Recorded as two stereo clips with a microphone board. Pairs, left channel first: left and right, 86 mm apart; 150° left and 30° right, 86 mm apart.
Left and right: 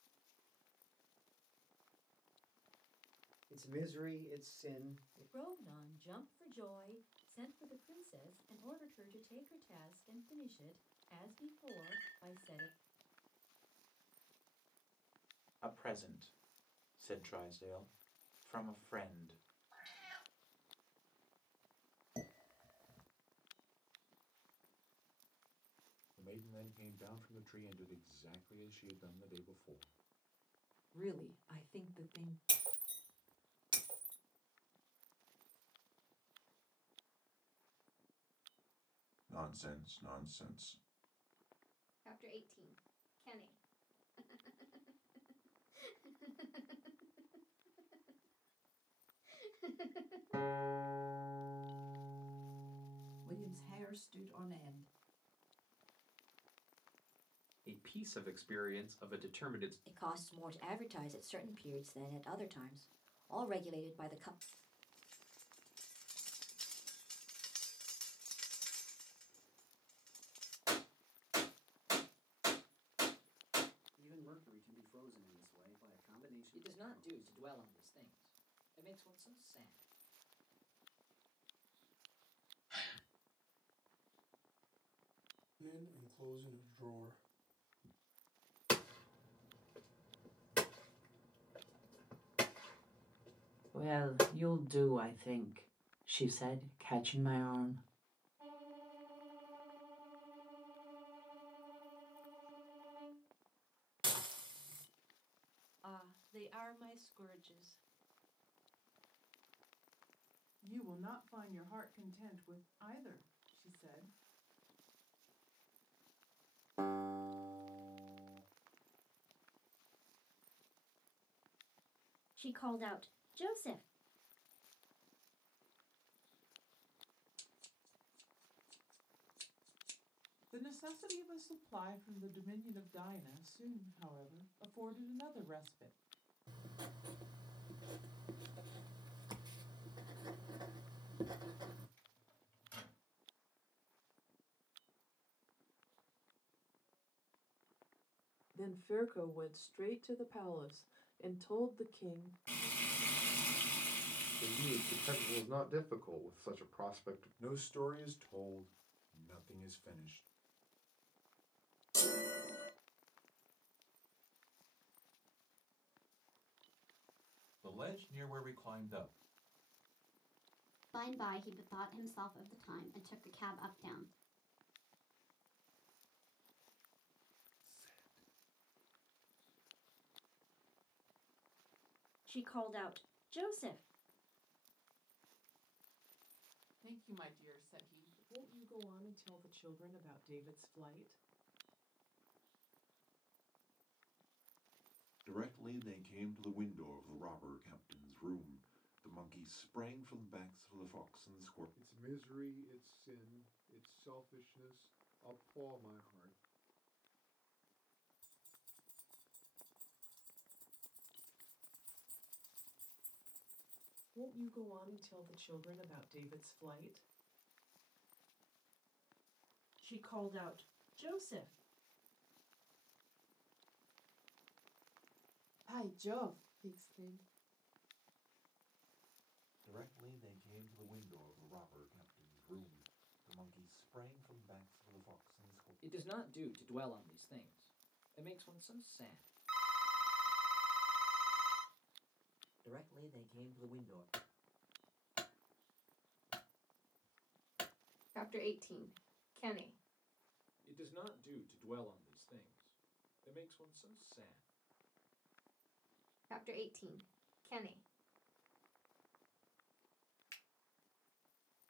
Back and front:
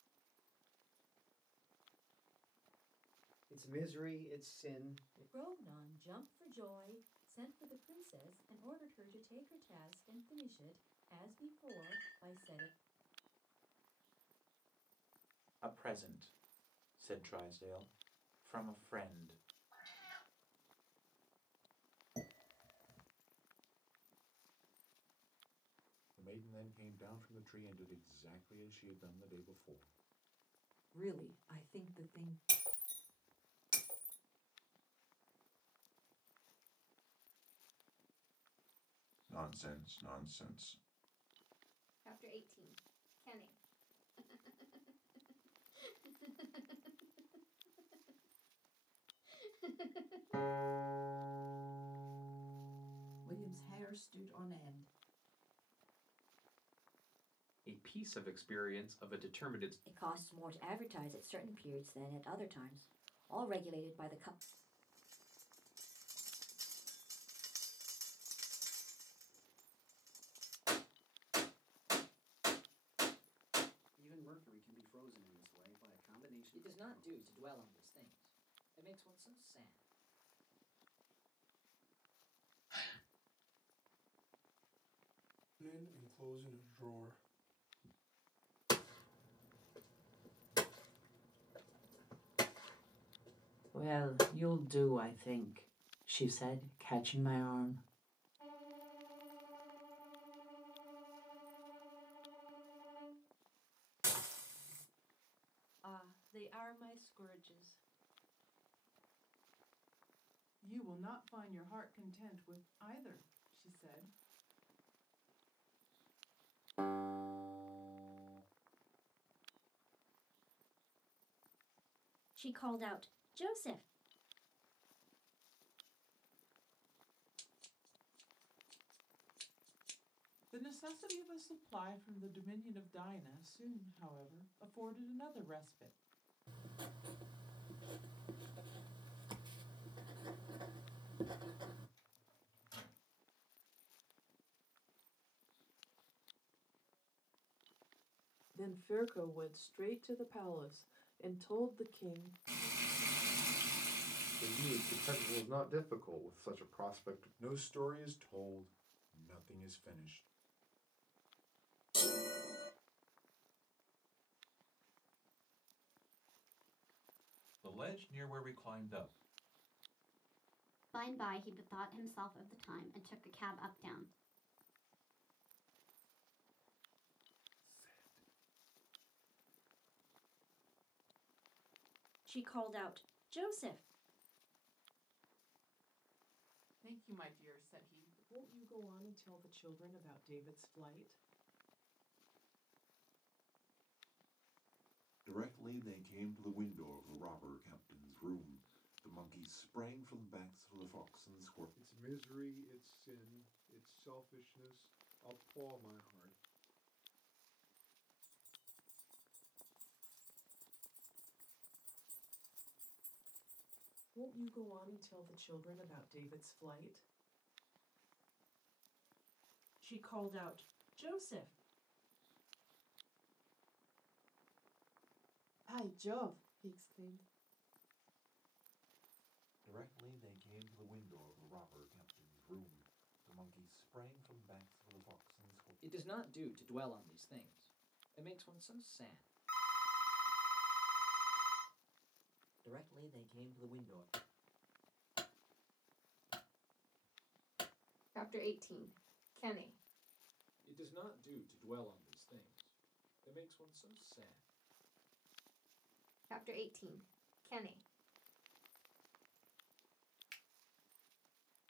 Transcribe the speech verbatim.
It's misery, it's sin. Grognon jumped for joy, sent for the princess, and ordered her to take her task and finish it, as before, by setting. A present, said Trysdale, from a friend. The maiden then came down from the tree and did exactly as she had done the day before. Really, I think the thing... Nonsense, nonsense. Chapter eighteen. Kenny. William's hair stood on end. A piece of experience of a determined... It costs more to advertise at certain periods than at other times, all regulated by the cup. Even mercury can be frozen in this way by a combination... It does not do to dwell on these things. It makes one so sad. Then enclosed in a drawer. Well, you'll do, I think, she said, catching my arm. Ah, they are my scourges. You will not find your heart content with either, she said. She called out, Joseph! The necessity of a supply from the dominion of Dinah soon, however, afforded another respite. Then Ferko went straight to the palace and told the king... Indeed, the tentacle is not difficult with such a prospect. No story is told, nothing is finished. The ledge near where we climbed up. By and by he bethought himself of the time and took the cab up down. She called out, Joseph! Thank you, my dear, said he. Won't you go on and tell the children about David's flight? Directly they came to the window of the robber captain's room. The monkey sprang from the backs of the fox and the scorpion. It's misery, it's sin, it's selfishness. I'll paw my heart. Won't you go on and tell the children about David's flight? She called out, Joseph! By Jove, he exclaimed. Directly they came to the window of the robber captain's room. The monkey sprang from the backs of the fox and the scorpion. It does not do to dwell on these things. It makes one so sad. Directly they came to the window. Chapter eighteen. Kenny. It does not do to dwell on these things. It makes one so sad. Chapter eighteen. Kenny.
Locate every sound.
3.5 s a man speaking: 85° right, 1.6 m; by 5.2 s 150° right, 2 m
5.3 s a woman speaking: 20° left, 1.3 m
11.7 s a clink: 125° left, 0.8 m
15.6 s a man speaking: 25° left, 1.0 m
19.7 s a cat meowing: 175° right, 1.5 m
22.2 s dishes clattering: 160° right, 1.5 m
26.2 s a man speaking: 120° left, 1.0 m
30.9 s a woman speaking: 140° left, 0.9 m
32.5 s breaking glass: 65° right, 1.3 m
39.3 s a man speaking: 140° right, 1.8 m
42.0 s a woman speaking: 165° left, 1.2 m
44.2 s laughter: 135° left, 1.2 m
50.3 s a guitar: 145° right, 1.8 m
53.2 s a woman speaking: 175° right, 1.9 m
57.7 s a man speaking: 140° right, 1.1 m
59.9 s a woman speaking: 5° left, 0.8 m
64.4 s cutlery clinking: 10° left, 0.5 m
70.7 s a gunshot: 55° right, 1.4 m
74.0 s a man speaking: 140° right, 1.3 m
76.5 s a man speaking: 10° right, 1.4 m
82.7 s a gasp: 175° left, 1.7 m
85.6 s a drawer: 110° right, 1.1 m
88.7 s hammering: 165° left, 1.5 m
93.7 s a woman speaking: 150° right, 1.2 m
98.4 s a violin: 145° right, 2 m
104.0 s dishes clattering: 85° right, 1.3 m
105.8 s a woman speaking: 160° right, 0.9 m
110.6 s a woman speaking: 120° right, 1.5 m
116.8 s a guitar: 85° right, 0.6 m
122.4 s a woman speaking: 80° left, 0.7 m
127.4 s scissors: 135° right, 1.5 m
130.5 s a woman speaking: 120° right, 1.3 m
136.5 s writing: 55° right, 0.5 m
142.0 s a microwave: 160° left, 1.6 m
148.6 s a woman speaking: 115° left, 0.9 m
152.5 s frying: 25° left, 1.4 m
154.4 s a man speaking: 50° right, 1.0 m
157.4 s a man speaking: 35° left, 1.2 m
161.9 s a chime: 140° left, 0.8 m
167.6 s a man speaking: 125° right, 1.8 m
170.9 s a woman speaking: 80° left, 1.0 m
177.6 s whispering: 160° right, 0.9 m
182.3 s a woman speaking: 45° left, 0.8 m
186.8 s a woman speaking: 80° right, 1.1 m
188.3 s a woman speaking: 140° right, 0.8 m
195.3 s a man speaking: 165° left, 1.2 m
201.8 s a man speaking: 125° right, 0.8 m
208.2 s keys jangling: 65° right, 1.6 m
214.2 s a woman speaking: 155° right, 1.8 m
219.8 s a woman speaking: 120° right, 1.7 m
225.7 s a woman speaking: 60° right, 1.0 m
229.7 s a man speaking: 60° right, 1.9 m
235.8 s a man speaking: 100° left, 0.7 m
239.5 s a phone ringing: 160° right, 0.9 m
242.6 s a man speaking: 40° right, 1.3 m
244.1 s a clunk: 165° left, 1.3 m
248.2 s a woman speaking: 140° left, 1.4 m
250.7 s a man speaking: 150° left, 1.4 m
256.3 s a woman speaking: 55° right, 0.9 m
260.3 s a finger snap: 65° left, 1.2 m